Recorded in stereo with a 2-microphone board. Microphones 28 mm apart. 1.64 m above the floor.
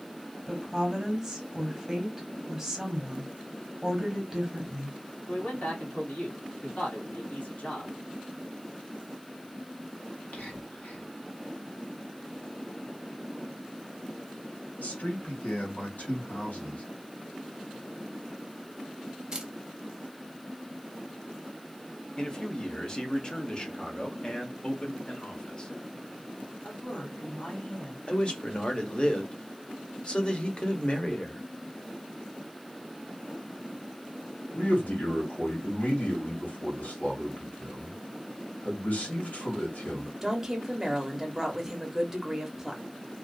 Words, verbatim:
But Providence, or fate, or someone, ordered it differently. So we went back and told the youth. We thought it would be an easy job. The street began by two houses. In a few years, he returned to Chicago and opened an office. A book in my hand. I wish Bernard had lived so that he could have married her. We of the Iroquois, immediately before the slaughter began, had received from Etienne. John came from Maryland and brought with him a good degree of pluck.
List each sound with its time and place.
0.5 s a woman speaking: 15° right (ahead or behind), 1.1 m
5.3 s a man speaking: 75° left (ahead or behind), 1.5 m
10.1 s whispering: 65° left (ahead or behind), 1.2 m
14.8 s a man speaking: 75° left (ahead or behind), 1.5 m
19.3 s a camera shutter: 30° right (ahead or behind), 0.8 m
22.2 s a man speaking: 30° left (ahead or behind), 0.7 m
26.6 s a woman speaking: 50° left (ahead or behind), 1.6 m
28.1 s a man speaking: 35° left (ahead or behind), 0.9 m
34.5 s a man speaking: 65° left (ahead or behind), 1.1 m
40.2 s a woman speaking: 15° right (ahead or behind), 0.8 m